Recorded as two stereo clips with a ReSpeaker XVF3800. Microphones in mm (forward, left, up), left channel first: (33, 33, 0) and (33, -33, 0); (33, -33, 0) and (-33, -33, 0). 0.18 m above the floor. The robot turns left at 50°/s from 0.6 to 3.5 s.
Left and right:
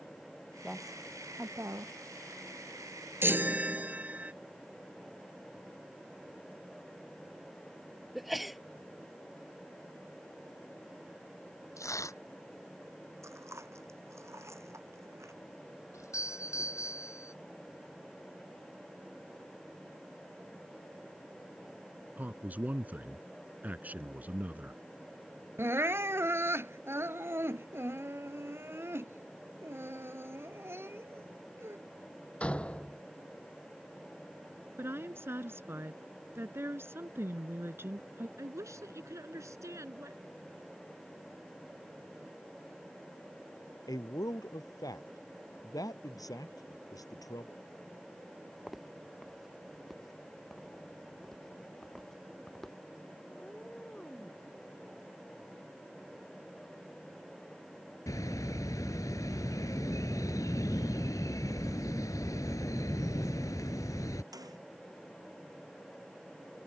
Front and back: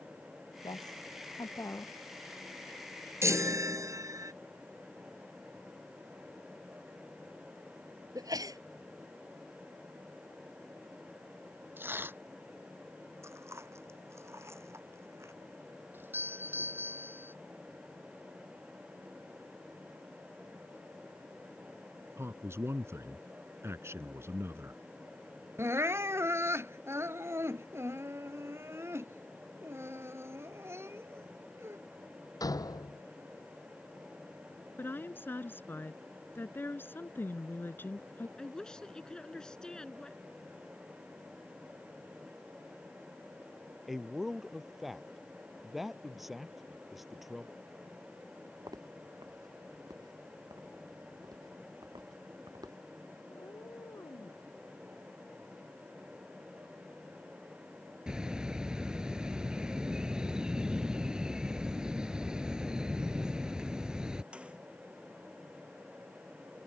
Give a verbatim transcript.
bas atau Pop was one thing, action was another. But I am satisfied that there is something in religion. I, I wish that you could understand what... A world of fact. That exactly is the trouble.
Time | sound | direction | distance
0.6 | a woman speaking | 5° left | ?
3.2 | a chime | 140° right | ?
8.2 | a sneeze | straight behind | ?
11.8 | tearing paper | 125° left | ?
13.2 | chewing | 135° right | ?
15.9 | a doorbell | 125° left | ?
22.2 | a man speaking | 150° right | ?
25.6 | crying | 135° right | ?
32.4 | a door slam | 15° left | ?
34.8 | a woman speaking | 50° right | ?
38.4 | a woman speaking | 75° right | ?
43.9 | a man speaking | 95° left | ?
48.7 | footsteps | straight behind | ?
53.3 | a cat meowing | 20° left | ?
58.1 | a bird | 105° left | ?
64.3 | a snare drum | 105° right | ?